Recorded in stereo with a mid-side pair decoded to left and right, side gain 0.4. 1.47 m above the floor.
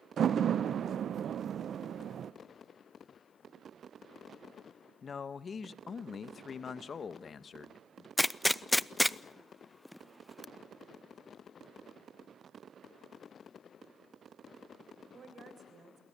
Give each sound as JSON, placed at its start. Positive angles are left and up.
{"t": 0.2, "sound": "a door slam", "azimuth_deg": -60, "distance_m": 0.7}
{"t": 5.0, "sound": "a man speaking", "azimuth_deg": 50, "distance_m": 1.2}
{"t": 8.2, "sound": "a gunshot", "azimuth_deg": 10, "distance_m": 0.6}
{"t": 15.1, "sound": "a woman speaking", "azimuth_deg": -55, "distance_m": 7.5}